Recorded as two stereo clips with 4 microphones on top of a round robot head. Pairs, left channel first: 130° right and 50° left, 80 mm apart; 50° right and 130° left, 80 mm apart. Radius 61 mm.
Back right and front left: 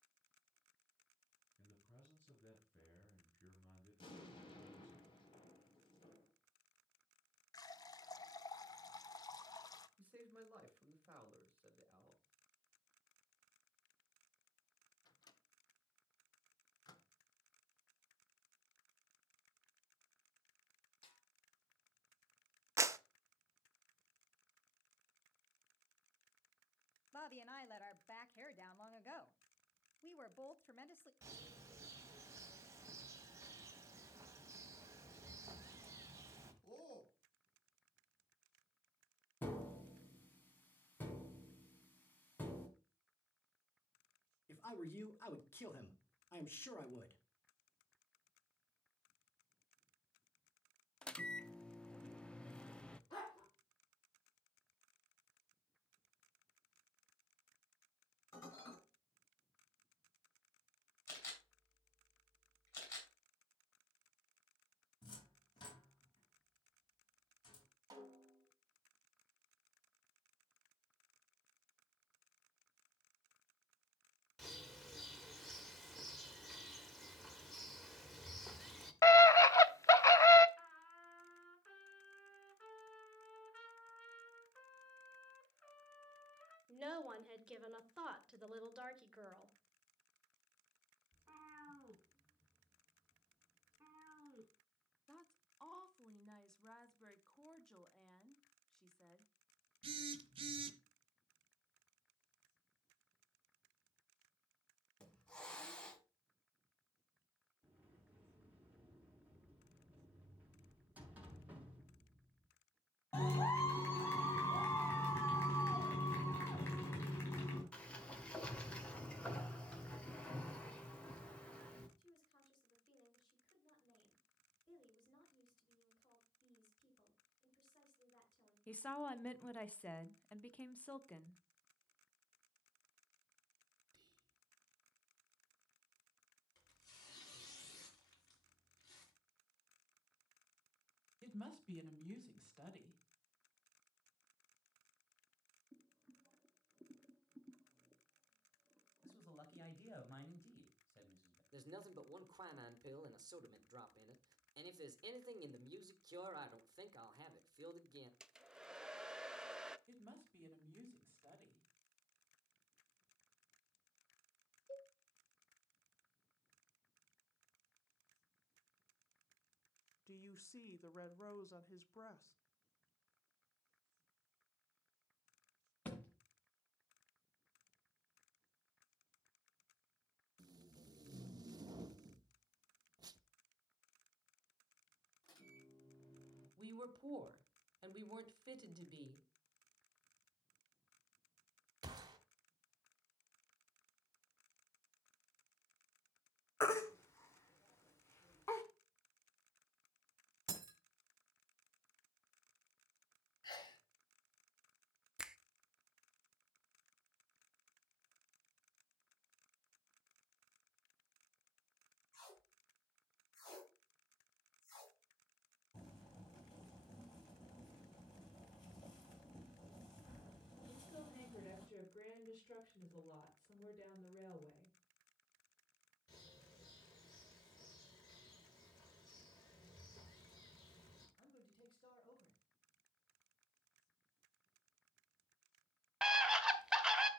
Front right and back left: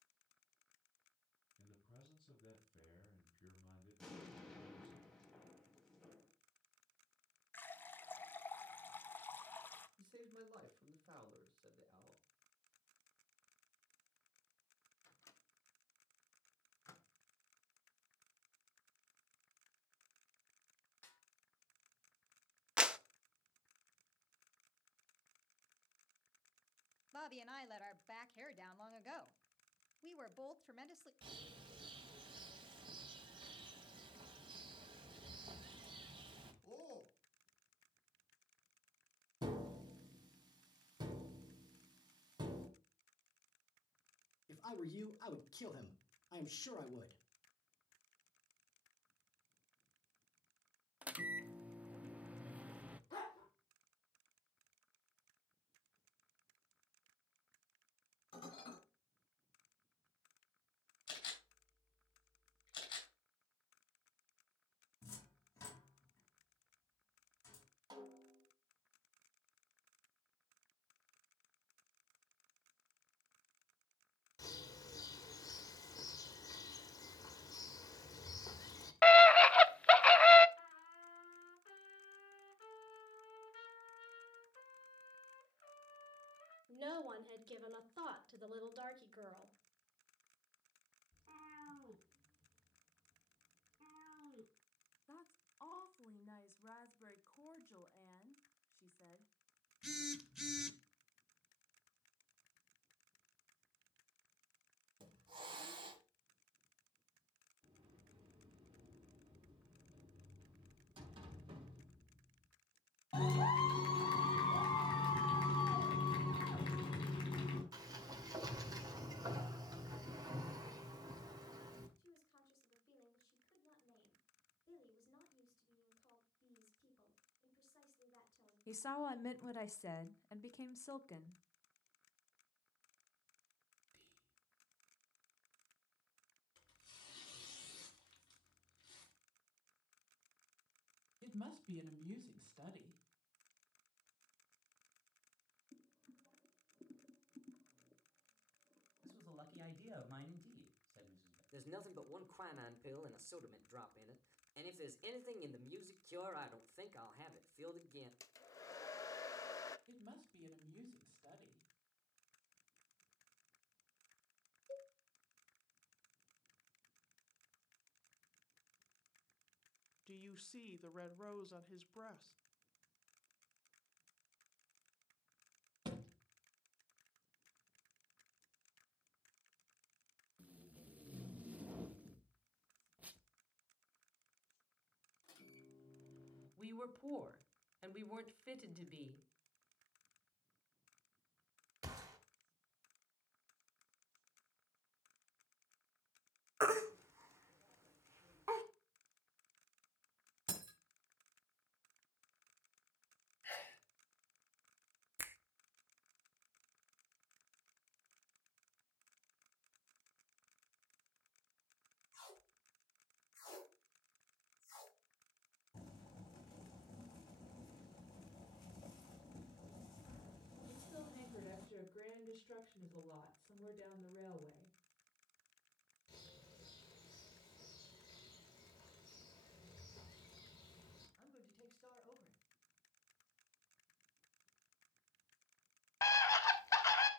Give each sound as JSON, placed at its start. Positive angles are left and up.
{"t": 1.6, "sound": "a man speaking", "azimuth_deg": -65, "distance_m": 5.0}
{"t": 4.0, "sound": "an explosion", "azimuth_deg": -135, "distance_m": 3.0}
{"t": 7.5, "sound": "a running tap", "azimuth_deg": -110, "distance_m": 0.7}
{"t": 10.0, "sound": "a man speaking", "azimuth_deg": 120, "distance_m": 3.0}
{"t": 15.1, "sound": "a microwave", "azimuth_deg": -100, "distance_m": 0.9}
{"t": 21.0, "sound": "a snare drum", "azimuth_deg": -120, "distance_m": 2.0}
{"t": 22.8, "sound": "a clap", "azimuth_deg": 55, "distance_m": 0.7}
{"t": 27.1, "sound": "a woman speaking", "azimuth_deg": -150, "distance_m": 0.7}
{"t": 31.2, "sound": "a bird", "azimuth_deg": 110, "distance_m": 1.3}
{"t": 36.6, "sound": "a man speaking", "azimuth_deg": -105, "distance_m": 4.5}
{"t": 39.4, "sound": "tapping", "azimuth_deg": 165, "distance_m": 1.9}
{"t": 44.5, "sound": "a man speaking", "azimuth_deg": -75, "distance_m": 1.9}
{"t": 51.0, "sound": "a microwave", "azimuth_deg": 175, "distance_m": 0.7}
{"t": 53.1, "sound": "a dog barking", "azimuth_deg": -90, "distance_m": 8.0}
{"t": 58.3, "sound": "dishes clattering", "azimuth_deg": -75, "distance_m": 5.5}
{"t": 61.1, "sound": "a camera shutter", "azimuth_deg": -75, "distance_m": 5.5}
{"t": 65.0, "sound": "a cupboard door", "azimuth_deg": -105, "distance_m": 4.5}
{"t": 67.9, "sound": "a snare drum", "azimuth_deg": 95, "distance_m": 3.5}
{"t": 74.4, "sound": "a bird", "azimuth_deg": -40, "distance_m": 1.5}
{"t": 79.0, "sound": "a scream", "azimuth_deg": -120, "distance_m": 0.8}
{"t": 80.6, "sound": "a trumpet", "azimuth_deg": -55, "distance_m": 2.5}
{"t": 86.7, "sound": "a woman speaking", "azimuth_deg": 130, "distance_m": 1.7}
{"t": 91.1, "sound": "a cat meowing", "azimuth_deg": 120, "distance_m": 2.0}
{"t": 95.1, "sound": "a woman speaking", "azimuth_deg": -50, "distance_m": 1.2}
{"t": 99.8, "sound": "a phone buzzing", "azimuth_deg": 45, "distance_m": 1.0}
{"t": 105.0, "sound": "a hiss", "azimuth_deg": 155, "distance_m": 1.6}
{"t": 107.6, "sound": "a sliding door", "azimuth_deg": 125, "distance_m": 4.0}
{"t": 113.1, "sound": "a clap", "azimuth_deg": -70, "distance_m": 5.0}
{"t": 117.7, "sound": "a sliding door", "azimuth_deg": 160, "distance_m": 2.0}
{"t": 122.0, "sound": "a woman speaking", "azimuth_deg": -100, "distance_m": 6.5}
{"t": 128.7, "sound": "a woman speaking", "azimuth_deg": -65, "distance_m": 0.9}
{"t": 133.9, "sound": "whispering", "azimuth_deg": 75, "distance_m": 1.8}
{"t": 136.6, "sound": "tearing paper", "azimuth_deg": -85, "distance_m": 4.0}
{"t": 141.2, "sound": "a woman speaking", "azimuth_deg": 135, "distance_m": 3.5}
{"t": 145.7, "sound": "boiling", "azimuth_deg": 100, "distance_m": 0.9}
{"t": 149.0, "sound": "a man speaking", "azimuth_deg": 175, "distance_m": 3.0}
{"t": 151.5, "sound": "a man speaking", "azimuth_deg": 75, "distance_m": 1.5}
{"t": 158.2, "sound": "a hair dryer", "azimuth_deg": -25, "distance_m": 0.5}
{"t": 159.9, "sound": "a woman speaking", "azimuth_deg": 115, "distance_m": 3.5}
{"t": 164.7, "sound": "a cowbell", "azimuth_deg": -85, "distance_m": 8.0}
{"t": 170.1, "sound": "a woman speaking", "azimuth_deg": -130, "distance_m": 0.8}
{"t": 175.8, "sound": "a thud", "azimuth_deg": 160, "distance_m": 1.8}
{"t": 180.4, "sound": "tape being pulled", "azimuth_deg": 60, "distance_m": 0.6}
{"t": 185.2, "sound": "a microwave", "azimuth_deg": -90, "distance_m": 7.0}
{"t": 186.6, "sound": "a woman speaking", "azimuth_deg": 55, "distance_m": 1.4}
{"t": 191.8, "sound": "a gunshot", "azimuth_deg": 85, "distance_m": 1.5}
{"t": 196.6, "sound": "a baby crying", "azimuth_deg": 180, "distance_m": 1.5}
{"t": 200.5, "sound": "breaking glass", "azimuth_deg": 100, "distance_m": 2.5}
{"t": 203.4, "sound": "a sneeze", "azimuth_deg": -115, "distance_m": 1.4}
{"t": 205.2, "sound": "a finger snap", "azimuth_deg": 120, "distance_m": 0.6}
{"t": 212.1, "sound": "tape being pulled", "azimuth_deg": -95, "distance_m": 6.0}
{"t": 215.7, "sound": "boiling", "azimuth_deg": -90, "distance_m": 8.5}
{"t": 220.7, "sound": "a woman speaking", "azimuth_deg": -90, "distance_m": 8.5}
{"t": 226.1, "sound": "a bird", "azimuth_deg": -90, "distance_m": 8.5}
{"t": 231.2, "sound": "a man speaking", "azimuth_deg": -130, "distance_m": 3.0}
{"t": 236.0, "sound": "a scream", "azimuth_deg": -25, "distance_m": 1.4}